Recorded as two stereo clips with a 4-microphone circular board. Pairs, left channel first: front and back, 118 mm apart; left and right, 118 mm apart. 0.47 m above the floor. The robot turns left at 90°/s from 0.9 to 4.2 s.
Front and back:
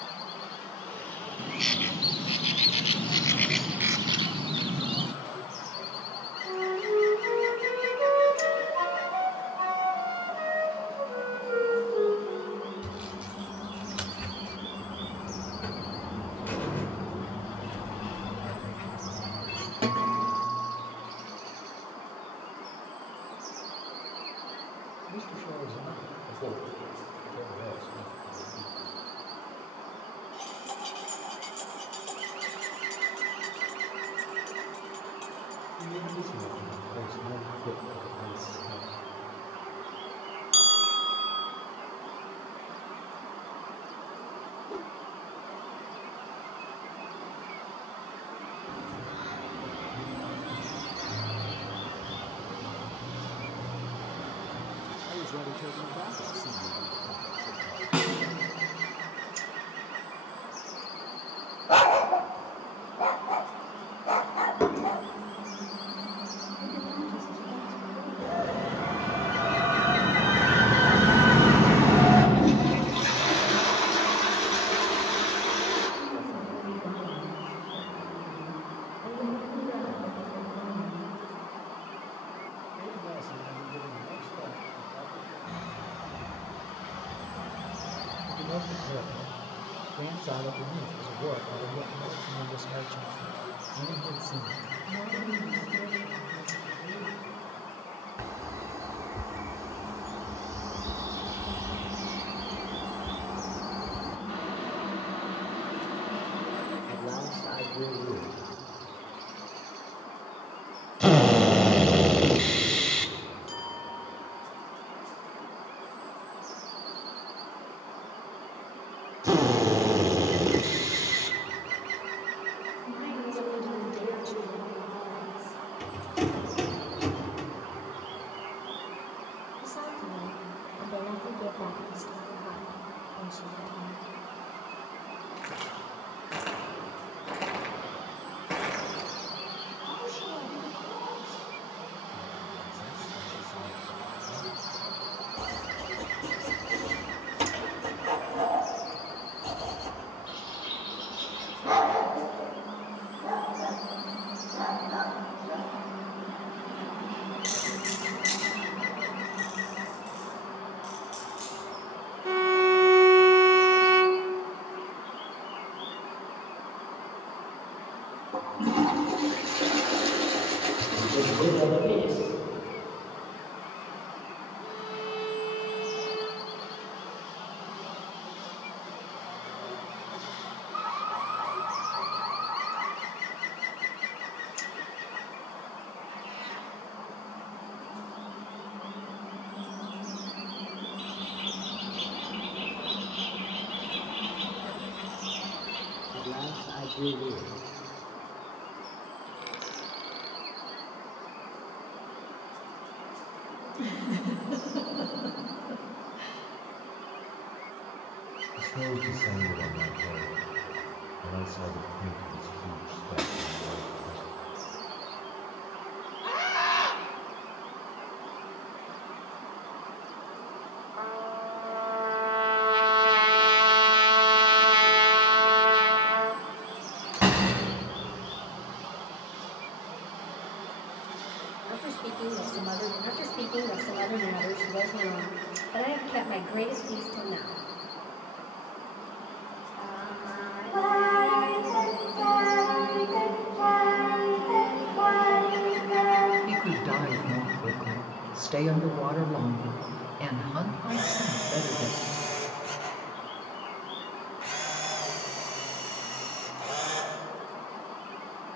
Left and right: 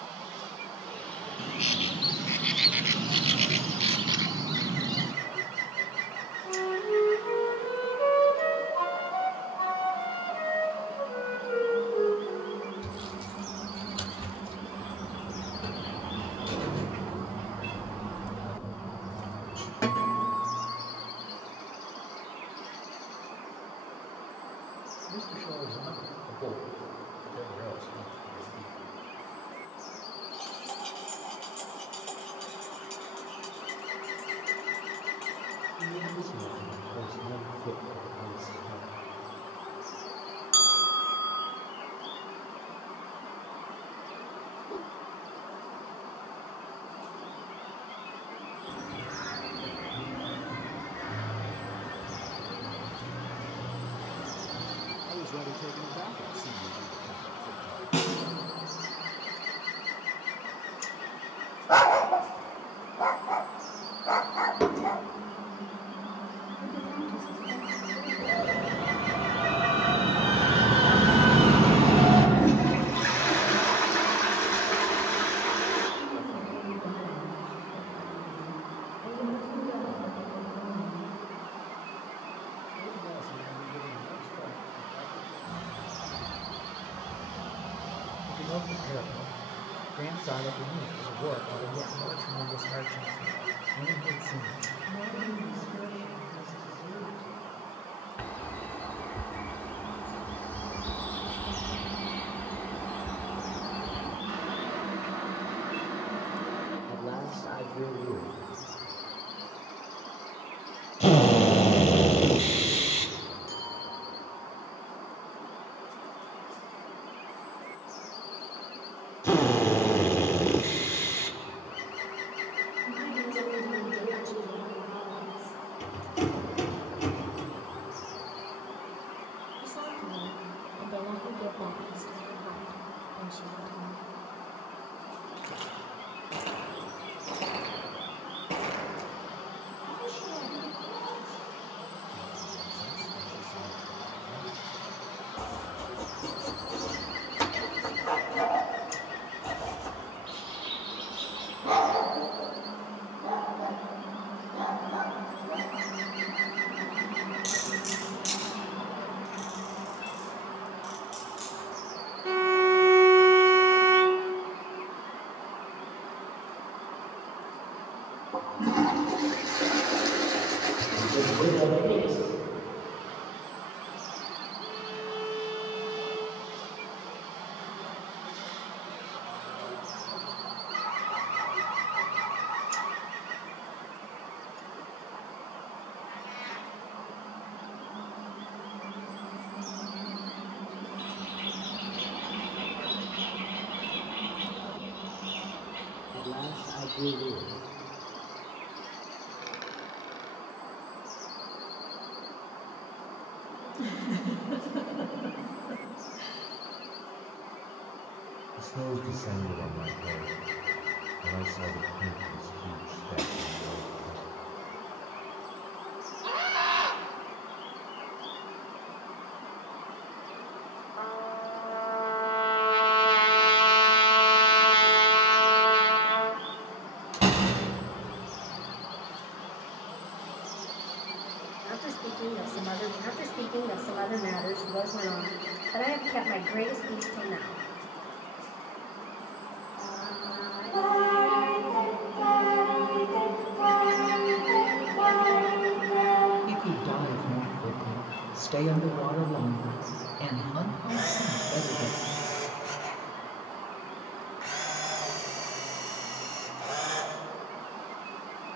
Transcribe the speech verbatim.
Just before there was a map before, before the race, yeah. In the end, isn't it? It takes one clip of the race to start. I was ready taking him back at C U East Catholic football. If you notice carefully, Grant dialed the music to work while he hit more tremendous arching. And he hates singing. No, I mean the stretching because of his age. At last I grew weary. Mine has only done a day or two late for the holidays. He saw it coming, and I let her give that piece to her heart. Then she went home. Why is she wearing the clothes? Makes complete sense when she saw what the pop wanted. At last I grew weary. The snows descended on my head, and I saw the print of his huge steps on the white carpet. After speaking of some other after speaking of some other matters, Rose went on, but I have kept my greatest feast till now. He could dive more quickly, stay underwater longer, and hunt by scent better than...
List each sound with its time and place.
1.4 s a bird: 110° left, 0.6 m; by 5.1 s 145° right, 0.6 m
6.5 s a flute: 135° left, 2 m
12.8 s sawing: 105° right, 1.7 m
14.8 s a buzzer: 70° right, 1.8 m
19.8 s a guitar: 155° left, 3.5 m
25.1 s a man speaking: 10° left, 2.5 m
30.3 s cutlery clinking: 5° left, 7 m
35.8 s a man speaking: 40° left, 5.5 m
40.5 s a bell: 160° left, 2.0 m
44.6 s a whoosh: 95° left, 0.8 m
48.7 s singing: 160° left, 1.3 m
55.1 s a man speaking: 165° right, 0.9 m
57.9 s a snare drum: 100° left, 2.5 m
61.7 s a dog barking: 30° left, 0.6 m
64.6 s dishes clattering: 5° left, 0.6 m
66.6 s a woman speaking: 165° left, 3.5 m
68.2 s a scream: 60° right, 9 m
72.3 s a toilet flushing: 20° left, 4 m
76.0 s a woman speaking: 55° left, 7.5 m
82.8 s a man speaking: 85° left, 2.5 m
85.5 s snoring: 90° right, 4.5 m
88.3 s a man speaking: 160° left, 1.4 m
94.9 s a woman speaking: straight ahead, 8.5 m
98.2 s a bird: 150° left, 0.8 m
104.3 s boiling: 30° right, 4.5 m
106.9 s a man speaking: 40° left, 1.7 m
111.0 s a drill: 85° left, 1.7 m
113.5 s a clink: 30° right, 7.5 m
119.2 s a drill: 145° left, 1.4 m
122.8 s a woman speaking: 25° right, 7.5 m
125.8 s a rattle: 85° left, 4 m
129.6 s a woman speaking: 55° right, 2 m
135.4 s a crack: 90° right, 7 m
139.8 s a man speaking: 60° left, 4 m
145.4 s chopping: 155° left, 4 m
150.3 s a bird: 45° right, 8 m
151.6 s a dog barking: 120° right, 3.5 m
157.4 s cutlery clinking: straight ahead, 8.5 m
162.2 s a violin: 135° right, 0.8 m
168.3 s a toilet flushing: 145° right, 3.5 m
170.9 s a man speaking: 30° right, 10 m
174.6 s a violin: 25° right, 7.5 m
180.7 s an alarm: 110° left, 3 m
186.1 s a cat meowing: 150° left, 3 m
191.0 s a bird: 160° right, 3 m
196.1 s a man speaking: 55° left, 1.0 m
199.3 s a dropped coin: 35° left, 1.7 m
203.6 s a giggle: 25° left, 7 m
208.6 s a man speaking: 30° right, 2.0 m
213.2 s breaking glass: 95° left, 4 m
216.2 s a scream: 55° right, 1.8 m
221.0 s a trumpet: 135° left, 1.1 m
227.1 s a door slam: 110° right, 3 m
231.7 s a woman speaking: 150° left, 1.8 m
233.0 s a woman speaking: 25° left, 2.5 m
239.8 s singing: 60° left, 4 m
246.5 s a woman speaking: 100° left, 2 m
250.9 s a camera shutter: 40° left, 5 m